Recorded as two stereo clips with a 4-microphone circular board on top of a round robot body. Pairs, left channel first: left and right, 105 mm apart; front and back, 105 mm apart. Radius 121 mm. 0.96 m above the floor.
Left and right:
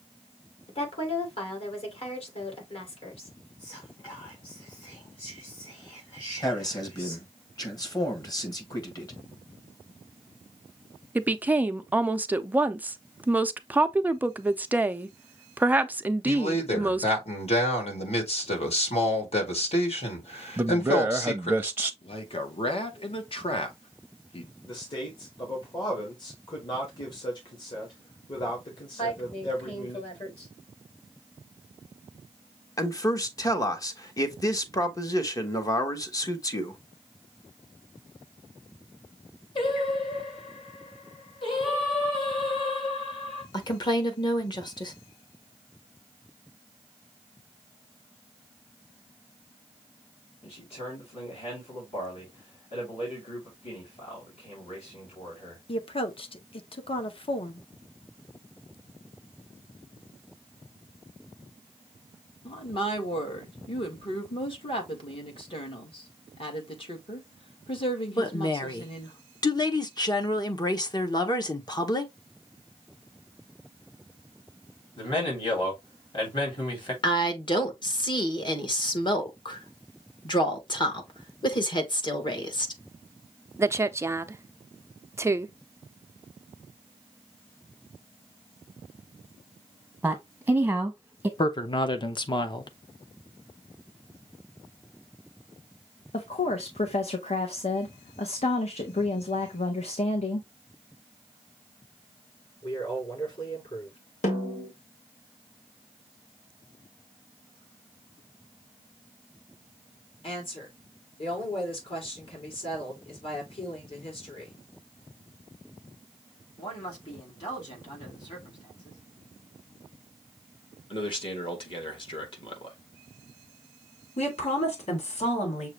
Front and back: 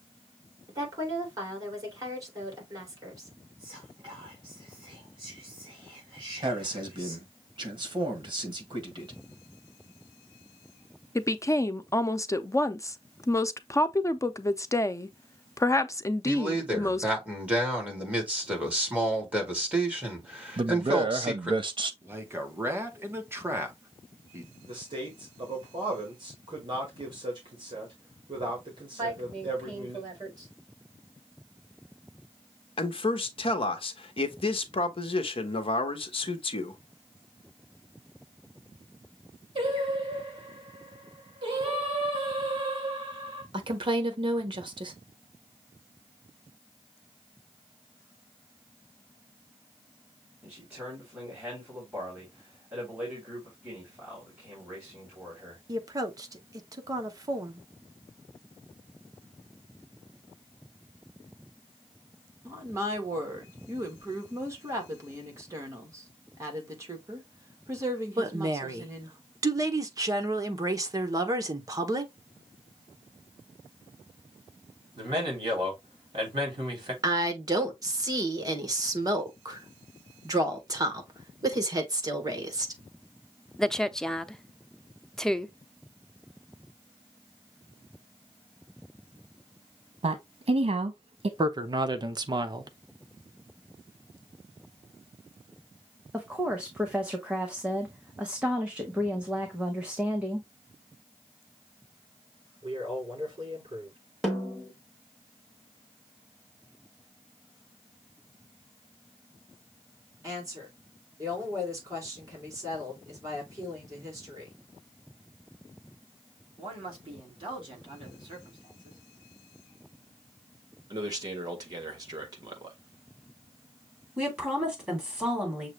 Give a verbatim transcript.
At that point in the file, there was a carriage load of maskers. Sometimes the things you see in the shadows... Harris has been transformed since he quitted it. It became, almost at once, the most popular book of its day, perhaps indeed he lay there, the most... battened down in the midst of a small devastation, the and bear felt had best... like a rat in a trap. He... The state of a province could not give such consent without the consent of every painful efforts. And first tell us if this proposition of ours suits you. I complain of no injustice. And she turned to fling a handful of barley at a belated group of guinea fowl that came racing toward her. He approached. It took on a form. On my word, you improve most rapidly in externals, added the trooper, preserving his but muscles Mary, and in... do ladies generally embrace their lovers in public? The men in yellow, and men whom effect... I don't see any smoke, drawled Tom, with his head still raised. The churchyard. Two. But, anyhow... Berger nodded and smiled. Of course, Professor Kraft said, astonished at Brienne's lack of understanding. We are all wonderfully improved. Answer. The only way this question can be settled is by appealing to history. One must be indulgent under the circumstances. Another standard altogether has directed my life. We had promised them solemnly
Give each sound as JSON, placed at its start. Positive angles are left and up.
{"t": 0.7, "sound": "a woman speaking", "azimuth_deg": 120, "distance_m": 3.0}
{"t": 3.6, "sound": "whispering", "azimuth_deg": 135, "distance_m": 3.5}
{"t": 6.4, "sound": "a man speaking", "azimuth_deg": 140, "distance_m": 1.9}
{"t": 11.2, "sound": "a woman speaking", "azimuth_deg": -30, "distance_m": 0.7}
{"t": 16.2, "sound": "a man speaking", "azimuth_deg": 105, "distance_m": 2.0}
{"t": 20.6, "sound": "a man speaking", "azimuth_deg": -160, "distance_m": 0.7}
{"t": 22.0, "sound": "a man speaking", "azimuth_deg": 115, "distance_m": 1.2}
{"t": 24.6, "sound": "a man speaking", "azimuth_deg": 135, "distance_m": 1.4}
{"t": 29.0, "sound": "a woman speaking", "azimuth_deg": 125, "distance_m": 4.0}
{"t": 32.8, "sound": "a man speaking", "azimuth_deg": 35, "distance_m": 1.0}
{"t": 39.5, "sound": "singing", "azimuth_deg": 135, "distance_m": 1.8}
{"t": 43.5, "sound": "a woman speaking", "azimuth_deg": 140, "distance_m": 1.4}
{"t": 50.4, "sound": "a man speaking", "azimuth_deg": 110, "distance_m": 3.0}
{"t": 55.7, "sound": "a woman speaking", "azimuth_deg": 125, "distance_m": 0.9}
{"t": 62.5, "sound": "a woman speaking", "azimuth_deg": 120, "distance_m": 1.9}
{"t": 68.2, "sound": "a woman speaking", "azimuth_deg": 130, "distance_m": 1.2}
{"t": 75.0, "sound": "a man speaking", "azimuth_deg": 135, "distance_m": 3.0}
{"t": 77.0, "sound": "a woman speaking", "azimuth_deg": 130, "distance_m": 1.6}
{"t": 83.6, "sound": "a woman speaking", "azimuth_deg": -80, "distance_m": 0.6}
{"t": 90.0, "sound": "a woman speaking", "azimuth_deg": -165, "distance_m": 0.8}
{"t": 91.4, "sound": "a man speaking", "azimuth_deg": 135, "distance_m": 0.8}
{"t": 96.1, "sound": "a woman speaking", "azimuth_deg": 100, "distance_m": 1.0}
{"t": 102.6, "sound": "a man speaking", "azimuth_deg": 135, "distance_m": 5.0}
{"t": 104.2, "sound": "a snare drum", "azimuth_deg": 90, "distance_m": 1.7}
{"t": 110.2, "sound": "a woman speaking", "azimuth_deg": 120, "distance_m": 3.0}
{"t": 116.6, "sound": "a man speaking", "azimuth_deg": 135, "distance_m": 4.0}
{"t": 120.9, "sound": "a man speaking", "azimuth_deg": 130, "distance_m": 2.0}
{"t": 124.2, "sound": "a woman speaking", "azimuth_deg": 105, "distance_m": 2.5}